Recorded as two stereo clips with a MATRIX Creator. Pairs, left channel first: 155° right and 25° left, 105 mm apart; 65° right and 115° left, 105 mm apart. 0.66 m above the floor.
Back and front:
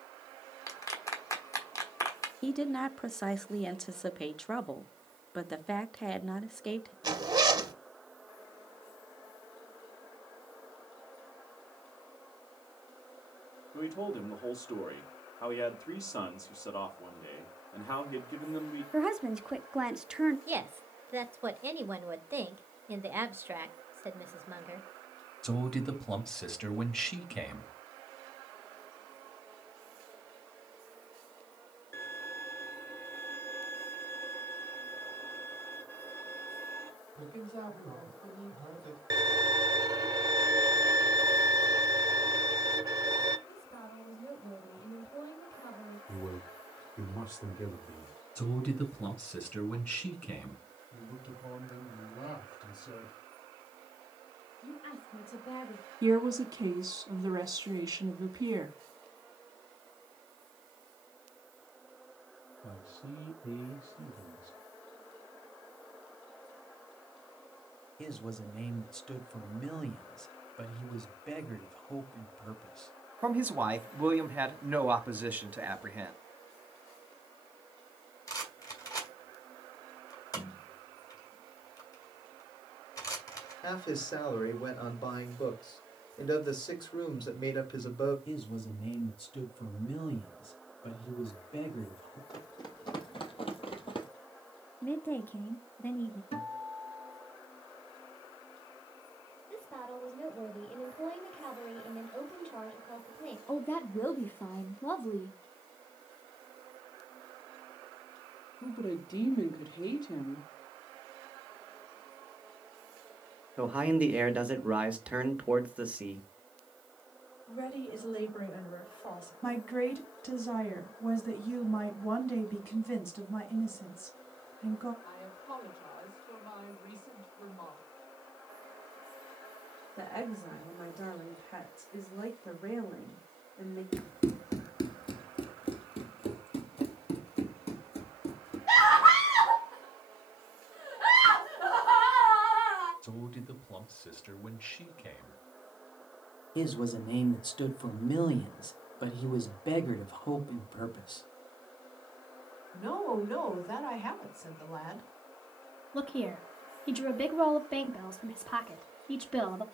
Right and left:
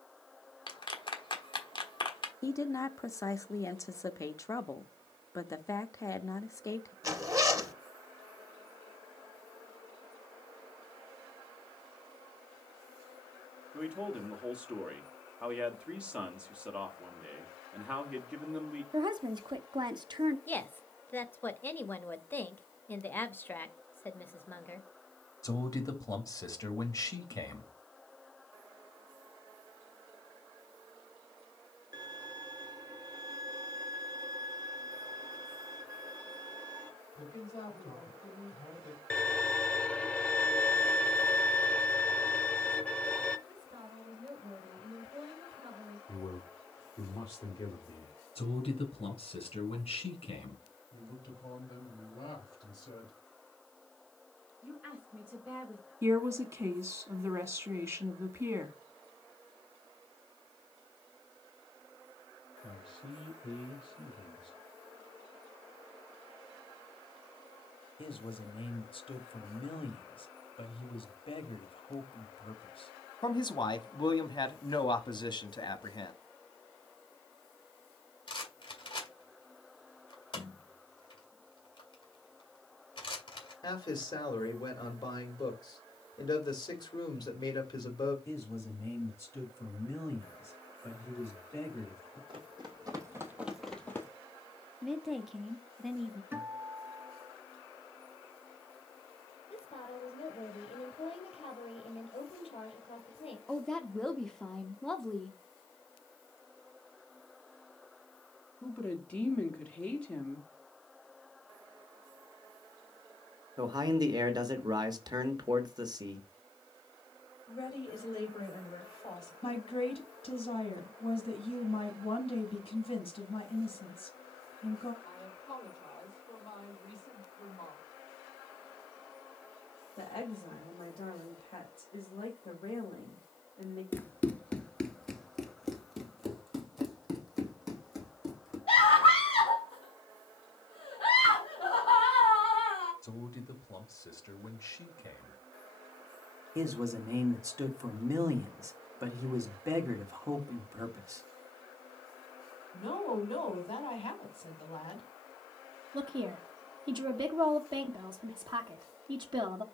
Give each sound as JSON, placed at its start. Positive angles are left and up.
{"t": 0.7, "sound": "a clap", "azimuth_deg": -105, "distance_m": 1.3}
{"t": 2.4, "sound": "a woman speaking", "azimuth_deg": -80, "distance_m": 0.6}
{"t": 7.0, "sound": "a zipper", "azimuth_deg": 60, "distance_m": 0.7}
{"t": 13.7, "sound": "a man speaking", "azimuth_deg": -175, "distance_m": 1.3}
{"t": 18.9, "sound": "a woman speaking", "azimuth_deg": 100, "distance_m": 0.7}
{"t": 20.5, "sound": "a woman speaking", "azimuth_deg": -20, "distance_m": 0.6}
{"t": 25.4, "sound": "a man speaking", "azimuth_deg": -75, "distance_m": 1.2}
{"t": 31.9, "sound": "a violin", "azimuth_deg": 145, "distance_m": 0.9}
{"t": 37.1, "sound": "a woman speaking", "azimuth_deg": -125, "distance_m": 4.5}
{"t": 39.1, "sound": "a violin", "azimuth_deg": 5, "distance_m": 0.5}
{"t": 43.5, "sound": "a woman speaking", "azimuth_deg": 150, "distance_m": 3.0}
{"t": 46.1, "sound": "a man speaking", "azimuth_deg": -115, "distance_m": 2.5}
{"t": 48.4, "sound": "a man speaking", "azimuth_deg": -85, "distance_m": 3.0}
{"t": 50.9, "sound": "a man speaking", "azimuth_deg": -115, "distance_m": 4.0}
{"t": 54.6, "sound": "a woman speaking", "azimuth_deg": -165, "distance_m": 2.0}
{"t": 56.0, "sound": "a woman speaking", "azimuth_deg": 60, "distance_m": 1.2}
{"t": 62.6, "sound": "a man speaking", "azimuth_deg": -110, "distance_m": 3.0}
{"t": 68.0, "sound": "a man speaking", "azimuth_deg": -75, "distance_m": 1.0}
{"t": 73.2, "sound": "a man speaking", "azimuth_deg": -50, "distance_m": 0.8}
{"t": 78.3, "sound": "a rattle", "azimuth_deg": -105, "distance_m": 2.0}
{"t": 83.6, "sound": "a man speaking", "azimuth_deg": -115, "distance_m": 2.0}
{"t": 88.2, "sound": "a man speaking", "azimuth_deg": -130, "distance_m": 3.0}
{"t": 92.3, "sound": "running footsteps", "azimuth_deg": 150, "distance_m": 2.0}
{"t": 94.8, "sound": "a woman speaking", "azimuth_deg": -160, "distance_m": 0.6}
{"t": 96.3, "sound": "a guitar", "azimuth_deg": -175, "distance_m": 2.0}
{"t": 99.5, "sound": "a woman speaking", "azimuth_deg": -80, "distance_m": 3.0}
{"t": 103.5, "sound": "a woman speaking", "azimuth_deg": -145, "distance_m": 0.8}
{"t": 108.6, "sound": "a woman speaking", "azimuth_deg": -140, "distance_m": 1.5}
{"t": 113.6, "sound": "a man speaking", "azimuth_deg": 95, "distance_m": 1.1}
{"t": 117.5, "sound": "a woman speaking", "azimuth_deg": -115, "distance_m": 4.0}
{"t": 119.4, "sound": "a woman speaking", "azimuth_deg": -90, "distance_m": 3.0}
{"t": 125.0, "sound": "a woman speaking", "azimuth_deg": -125, "distance_m": 3.5}
{"t": 130.0, "sound": "a woman speaking", "azimuth_deg": -110, "distance_m": 3.5}
{"t": 133.9, "sound": "running footsteps", "azimuth_deg": -90, "distance_m": 0.6}
{"t": 138.7, "sound": "a scream", "azimuth_deg": -100, "distance_m": 3.5}
{"t": 143.0, "sound": "a man speaking", "azimuth_deg": -90, "distance_m": 1.2}
{"t": 146.6, "sound": "a man speaking", "azimuth_deg": 165, "distance_m": 1.2}
{"t": 152.7, "sound": "a woman speaking", "azimuth_deg": -95, "distance_m": 3.5}
{"t": 155.9, "sound": "a woman speaking", "azimuth_deg": 125, "distance_m": 1.2}